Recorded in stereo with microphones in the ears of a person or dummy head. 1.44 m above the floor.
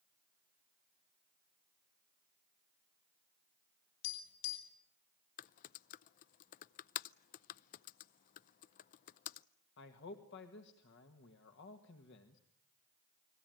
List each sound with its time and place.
4.0 s tapping: 80° left, 5.5 m
5.4 s typing on a keyboard: 45° left (ahead or behind), 0.5 m
9.8 s a man speaking: 65° left (ahead or behind), 1.8 m